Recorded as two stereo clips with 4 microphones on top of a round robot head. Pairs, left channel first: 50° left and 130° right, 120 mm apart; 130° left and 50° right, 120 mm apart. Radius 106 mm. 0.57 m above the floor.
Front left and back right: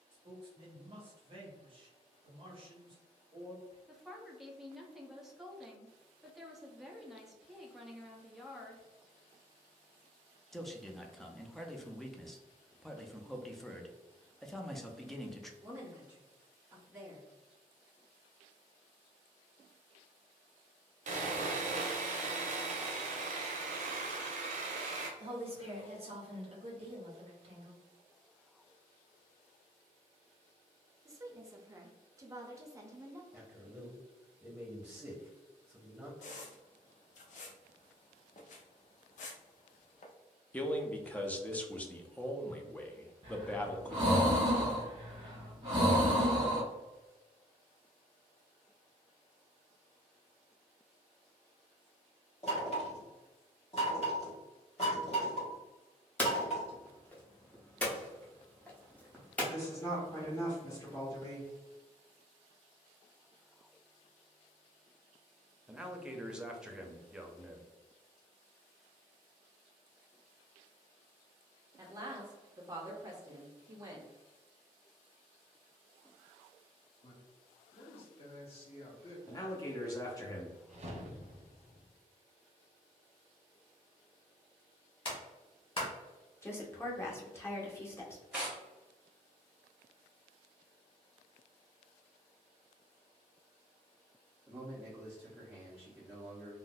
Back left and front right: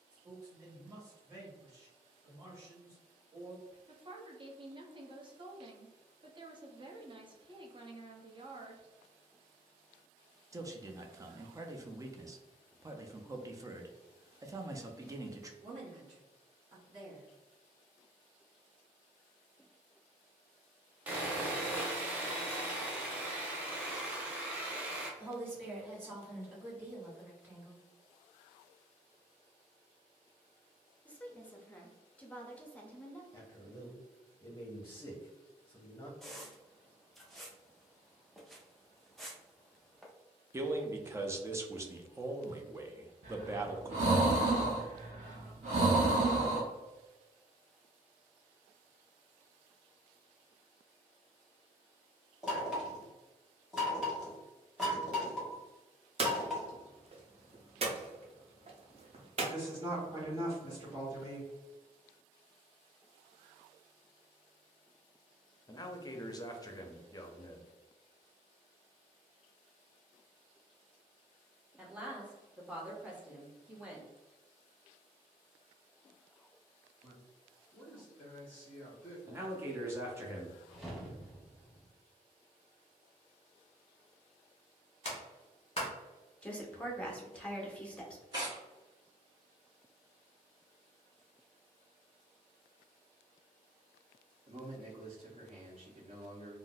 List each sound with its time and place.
0.1 s a man speaking: 105° right, 1.6 m
3.9 s a woman speaking: 45° right, 0.9 m
10.5 s a man speaking: 40° right, 0.6 m
15.6 s a woman speaking: 65° right, 1.1 m
21.1 s sawing: 125° right, 0.7 m
25.2 s a woman speaking: 115° right, 1.6 m
31.1 s a woman speaking: 160° right, 0.6 m
33.3 s a man speaking: 155° left, 0.9 m
36.2 s a squeak: 45° left, 0.6 m
40.5 s a man speaking: 15° right, 0.6 m
43.2 s breathing: 75° right, 0.9 m
52.4 s knocking: 40° left, 1.6 m
56.2 s hammering: 30° right, 0.9 m
59.4 s a woman speaking: straight ahead, 1.3 m
65.7 s a man speaking: 150° left, 0.6 m
71.8 s a woman speaking: 115° right, 0.8 m
77.0 s a man speaking: 60° left, 1.1 m
79.3 s a man speaking: 10° left, 1.2 m
80.7 s a whoosh: 135° right, 0.9 m
85.0 s a clap: 95° left, 1.5 m
86.4 s a woman speaking: 70° left, 0.9 m
88.3 s tearing paper: 60° right, 1.2 m
94.5 s a man speaking: 60° right, 1.2 m